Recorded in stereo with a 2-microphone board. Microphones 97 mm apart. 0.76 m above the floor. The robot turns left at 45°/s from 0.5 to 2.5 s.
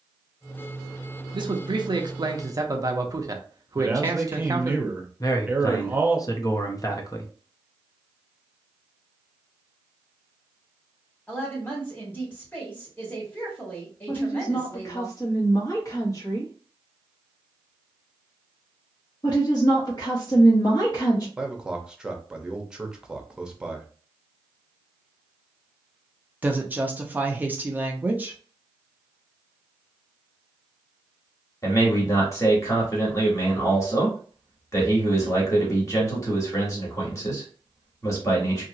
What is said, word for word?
This was briefly explained to Zeppa by Waputta, who had chanced to encounter nearer, Very plain, all... said Gore emphatically. Eleven months in deep space is a fearfully, a but tremendously... But it is not the custom in my country. But it is not the custom in my country. Five o'clock struck by the old church clock close by. Does it justify hasty language? And may we not say confidently of man also, that he who is likely to be gentle to his friends and acquaintances must by nature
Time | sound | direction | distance
1.3 | a man speaking | 80° right | 0.7 m
3.8 | a man speaking | 20° right (ahead or behind) | 0.7 m
5.2 | a man speaking | 35° left (ahead or behind) | 0.6 m
11.3 | a woman speaking | 20° left (ahead or behind) | 1.8 m
14.1 | a woman speaking | 35° left (ahead or behind) | 1.2 m
19.2 | a woman speaking | 45° left (ahead or behind) | 0.9 m
21.4 | a man speaking | 10° right (ahead or behind) | 0.7 m
26.4 | a woman speaking | 20° right (ahead or behind) | 0.7 m
31.6 | a man speaking | 30° left (ahead or behind) | 1.5 m